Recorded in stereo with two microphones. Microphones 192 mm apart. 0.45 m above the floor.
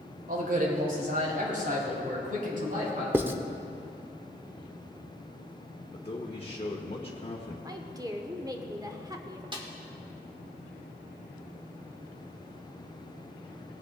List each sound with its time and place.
0.3 s a man speaking: 45° right (ahead or behind), 1.7 m
3.1 s writing: 10° right (ahead or behind), 0.6 m
5.9 s a man speaking: 30° left (ahead or behind), 0.8 m
7.6 s a woman speaking: 20° right (ahead or behind), 0.8 m
9.5 s a snare drum: 25° right (ahead or behind), 1.1 m